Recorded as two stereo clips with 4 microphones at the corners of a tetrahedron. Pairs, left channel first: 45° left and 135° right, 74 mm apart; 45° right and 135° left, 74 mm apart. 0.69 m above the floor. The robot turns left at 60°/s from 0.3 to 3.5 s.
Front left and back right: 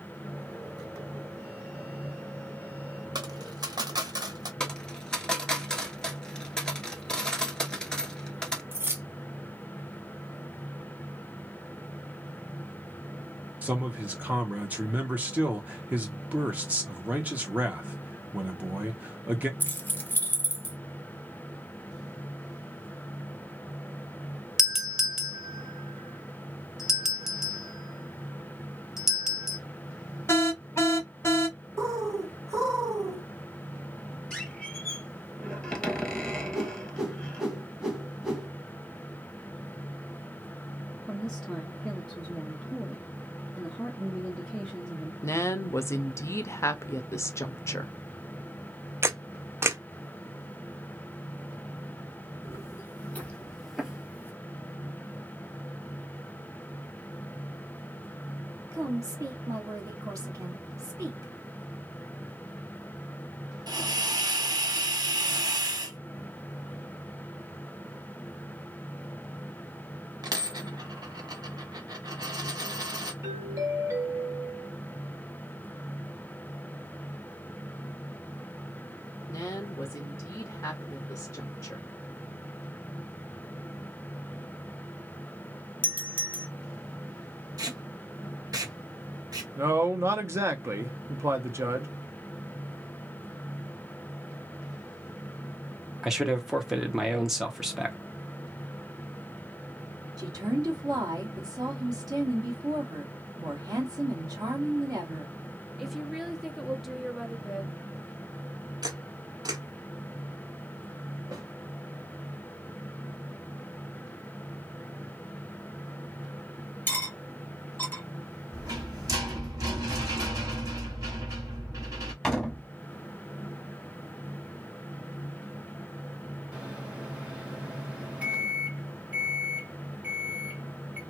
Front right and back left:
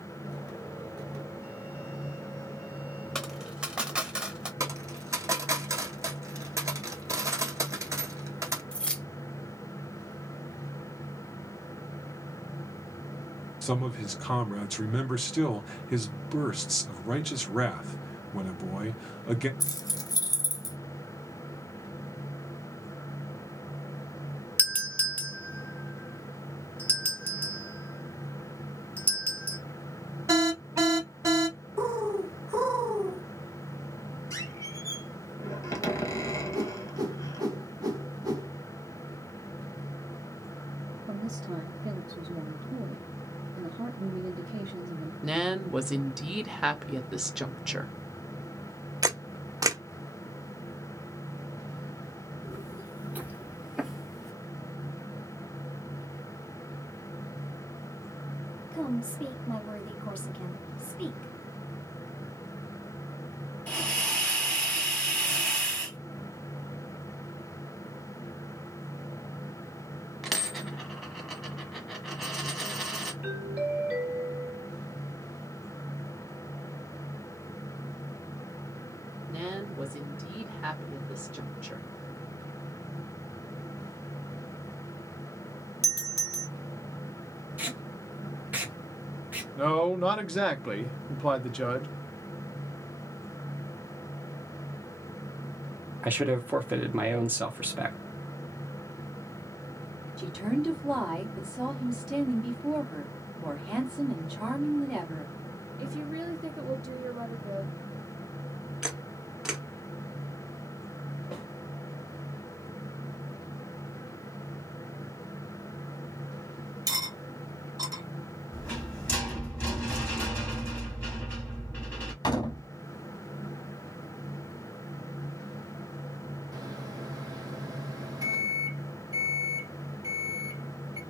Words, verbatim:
Some of his comrades remember still his bursts of righteous wrath when a boy against Nan was indeed happy at this juncture. Come, speak, my worthy Corsican, speak. Was indeed happy at this juncture. No, not exactly, replied the judge. I should have forfeited my own self-respect. She turned to fly, but saw him standing before her, more handsome and charming than ever. If you really think it will do your mother good,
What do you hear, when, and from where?
3.1 s a dropped coin: 125° right, 0.8 m; by 4.5 s 150° right, 0.8 m
4.6 s a dropped coin: 120° left, 0.8 m
8.7 s keys jangling: 105° right, 0.6 m
13.6 s a man speaking: 120° right, 0.9 m
19.6 s keys jangling: 20° right, 0.5 m
24.6 s a doorbell: 60° right, 0.9 m
30.3 s an alarm: 95° left, 1.0 m
31.8 s a bird: 175° right, 1.6 m
34.3 s a squeak: 30° right, 0.9 m
36.5 s a whoosh: 145° left, 0.8 m
41.1 s a woman speaking: 125° left, 0.8 m
45.2 s a woman speaking: 55° left, 0.5 m
49.0 s a camera shutter: 170° left, 0.5 m
52.4 s footsteps: 85° left, 1.1 m; by 54.3 s 120° right, 0.7 m
58.7 s a woman speaking: 110° right, 1.6 m
63.7 s a hiss: 115° right, 1.6 m
70.2 s a dropped coin: 135° right, 1.0 m
73.2 s a doorbell: 160° right, 1.5 m
79.3 s a woman speaking: 80° left, 0.7 m
85.8 s a doorbell: 60° left, 1.6 m
87.6 s tape being pulled: 160° right, 0.9 m
89.6 s a man speaking: 120° right, 0.7 m
96.0 s a man speaking: 145° left, 0.8 m
100.2 s a woman speaking: 135° right, 1.9 m
105.8 s a woman speaking: 135° left, 0.9 m
108.8 s a camera shutter: 140° right, 1.2 m
111.3 s a snare drum: 135° right, 1.7 m
116.9 s cutlery clinking: 105° left, 1.0 m
118.5 s a rattle: 110° right, 1.6 m
122.2 s a door slam: 40° right, 0.8 m
126.5 s a microwave: 155° left, 0.9 m